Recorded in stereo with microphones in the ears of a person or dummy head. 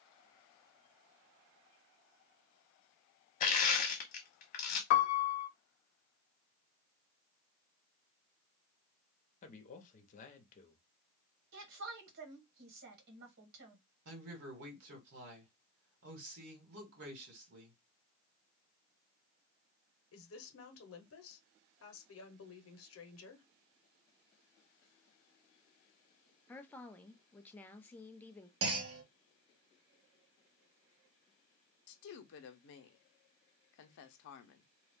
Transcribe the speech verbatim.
I'd be awfully glad to. "Can't find them," he said in muffled tone. My river waits reply. O sea, look graciously. "Is this Mount Olympus?" asked the unbelieving stranger. Her folly, which now seemed even "Stupid of me," confessed Harmon.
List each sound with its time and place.
3.4 s crushing: 45° left (ahead or behind), 0.9 m
4.9 s a piano: 60° left (ahead or behind), 0.5 m
9.4 s a man speaking: 40° left (ahead or behind), 0.9 m
11.5 s a woman speaking: 55° right (ahead or behind), 1.5 m
14.1 s a man speaking: 65° right (ahead or behind), 1.4 m
20.1 s a woman speaking: 70° left (ahead or behind), 1.0 m
26.5 s a woman speaking: 10° left (ahead or behind), 0.5 m
28.6 s a clunk: 65° right (ahead or behind), 0.7 m
31.9 s a woman speaking: 60° left (ahead or behind), 0.7 m